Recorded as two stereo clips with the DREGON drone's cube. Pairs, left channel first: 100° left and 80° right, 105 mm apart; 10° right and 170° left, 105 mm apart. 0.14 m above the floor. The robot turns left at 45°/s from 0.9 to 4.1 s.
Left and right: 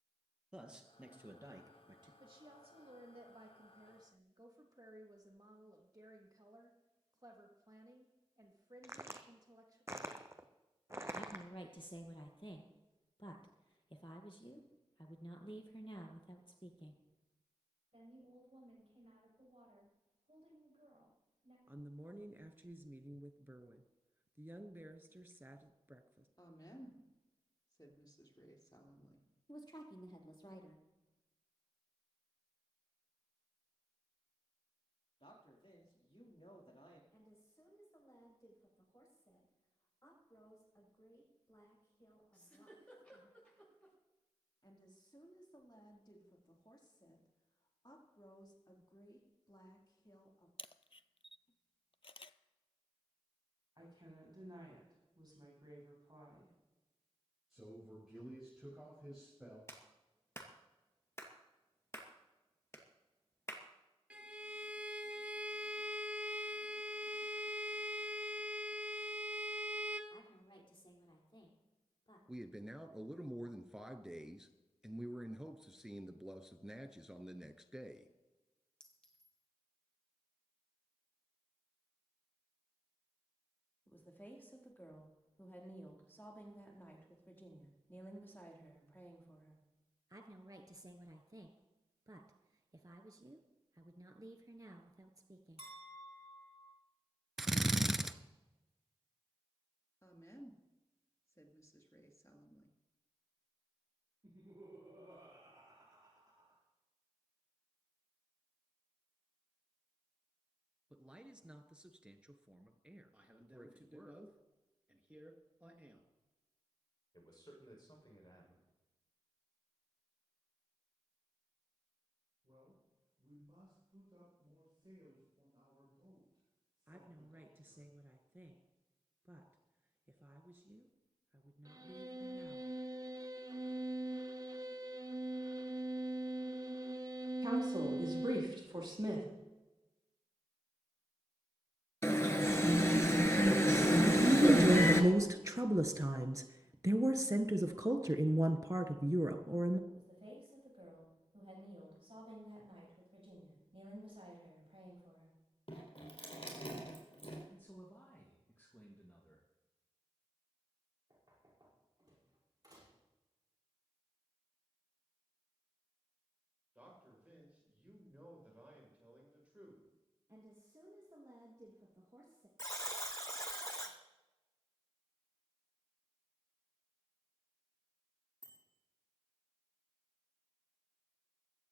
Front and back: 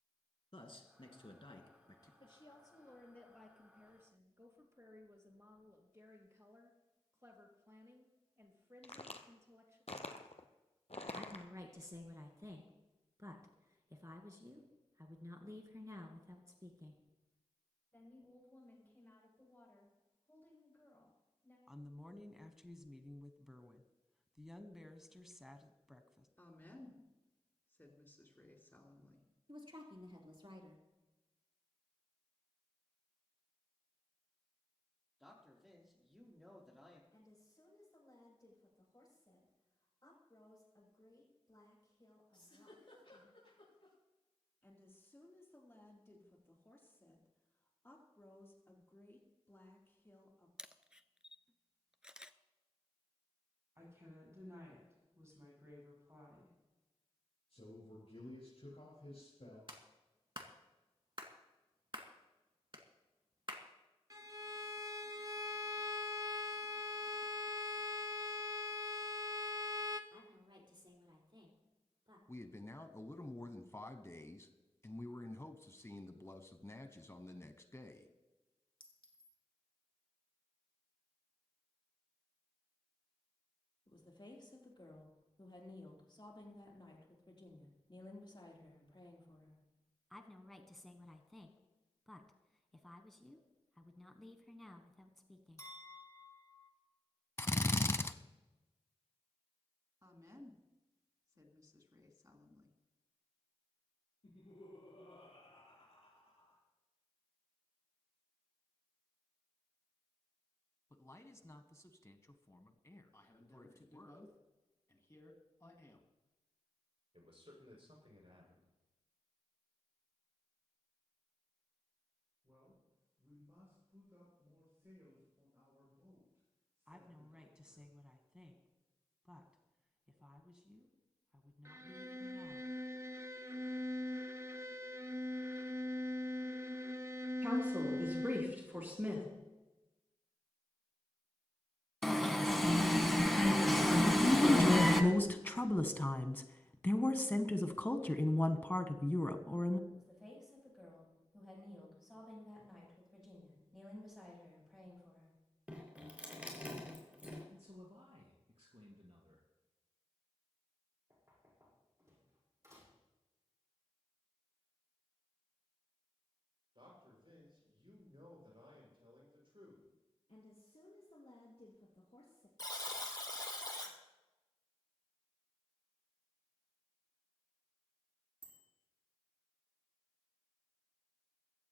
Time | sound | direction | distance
0.5 | a man speaking | straight ahead | 2 m
2.2 | a woman speaking | 45° right | 3.5 m
8.8 | a crack | 15° right | 1.3 m
11.1 | a woman speaking | 115° left | 2 m
17.9 | a woman speaking | 80° right | 7.5 m
21.7 | a woman speaking | 110° right | 1.2 m
26.4 | a woman speaking | 55° left | 3.5 m
29.5 | a woman speaking | 140° left | 3.5 m
35.2 | a man speaking | 80° left | 5 m
37.1 | a woman speaking | 45° left | 8 m
42.3 | a giggle | 25° left | 7.5 m
44.6 | a woman speaking | 55° left | 4 m
50.6 | a camera shutter | 90° left | 0.6 m
53.8 | a woman speaking | 125° right | 9.5 m
57.5 | a man speaking | 5° left | 6 m
59.7 | a clap | 155° left | 2 m
64.1 | a violin | 150° right | 1.1 m
70.1 | a woman speaking | 130° left | 5 m
72.3 | a man speaking | straight ahead | 1.1 m
78.8 | a clink | 20° left | 2 m
83.9 | a woman speaking | 30° left | 4 m
90.1 | a woman speaking | 100° right | 1.4 m
95.6 | a clink | 70° right | 4 m
97.4 | a drill | 5° left | 0.7 m
100.0 | a woman speaking | 135° left | 2 m
104.2 | laughter | 30° right | 4.5 m
110.9 | a man speaking | 10° right | 1.3 m
113.1 | a man speaking | 20° right | 1.7 m
117.1 | a man speaking | 145° left | 7 m
122.4 | a man speaking | 125° right | 8.5 m
126.9 | a woman speaking | 120° right | 1.5 m
131.7 | a violin | 125° right | 0.5 m
137.4 | a woman speaking | 120° right | 3.5 m
142.0 | an alarm | 80° left | 1.4 m
144.0 | a woman speaking | 70° right | 1.4 m
149.9 | a woman speaking | 105° right | 9 m
155.7 | dripping | 95° left | 4.5 m
157.5 | a man speaking | 170° left | 3 m
161.1 | knocking | 130° right | 6.5 m
166.8 | a man speaking | 155° right | 8.5 m
170.3 | a woman speaking | 25° right | 3 m
172.6 | a buzzer | 40° left | 1.9 m
178.4 | a bicycle bell | 30° right | 7 m